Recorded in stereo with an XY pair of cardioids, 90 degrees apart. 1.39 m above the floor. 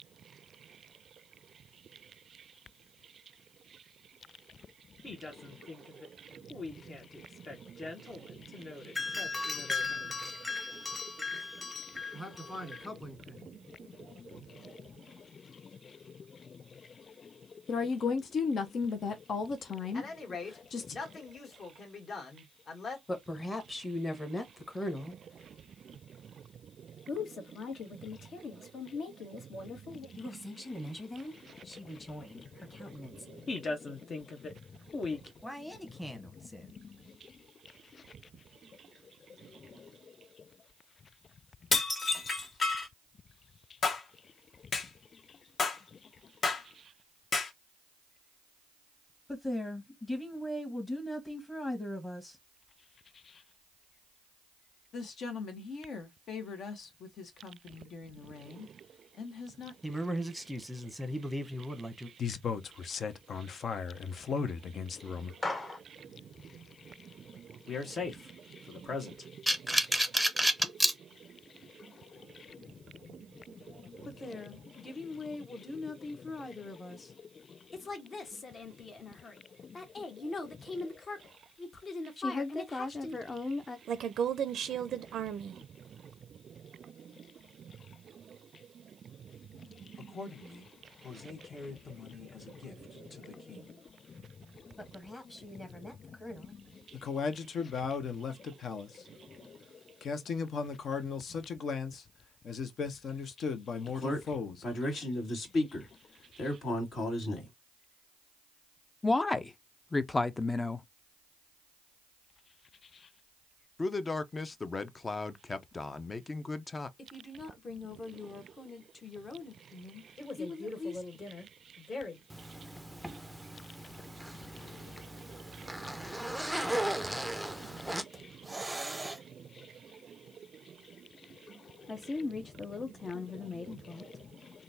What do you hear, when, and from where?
5.0 s a woman speaking: 50° left, 1.0 m
8.9 s a doorbell: 30° left, 0.6 m
12.1 s a man speaking: 25° left, 1.5 m
17.7 s a woman speaking: 60° left, 0.6 m
19.9 s a man speaking: 55° left, 1.5 m
23.1 s a woman speaking: 30° left, 1.2 m
27.1 s a woman speaking: 70° left, 1.3 m
30.2 s a woman speaking: 30° left, 1.4 m
33.5 s a woman speaking: 50° left, 0.7 m
35.4 s a man speaking: 15° left, 1.0 m
41.7 s dishes clattering: 45° left, 1.4 m
43.8 s a clap: 55° left, 1.0 m
49.3 s a woman speaking: 25° left, 1.2 m
54.9 s a woman speaking: 70° left, 1.1 m
59.8 s a man speaking: 5° left, 0.9 m
62.2 s a man speaking: 60° left, 0.6 m
65.4 s a gunshot: 40° left, 1.1 m
67.7 s a man speaking: 60° left, 1.0 m
69.5 s breathing: 5° left, 0.7 m
74.0 s a woman speaking: 40° left, 0.9 m
77.7 s a woman speaking: 55° left, 1.2 m
82.2 s a woman speaking: 35° left, 0.7 m
83.9 s a woman speaking: 65° right, 0.5 m
90.0 s a man speaking: 55° left, 1.1 m
94.8 s a woman speaking: 25° left, 1.2 m
96.9 s a man speaking: 65° left, 0.8 m
103.9 s a man speaking: 70° left, 1.9 m
109.0 s a woman speaking: 25° left, 0.5 m
113.8 s a man speaking: 35° left, 0.5 m
117.0 s a woman speaking: 45° left, 1.0 m
120.2 s a woman speaking: 50° left, 1.6 m
122.3 s a zipper: 5° left, 0.5 m
128.1 s a hiss: 10° right, 0.6 m
131.9 s a woman speaking: 40° left, 0.5 m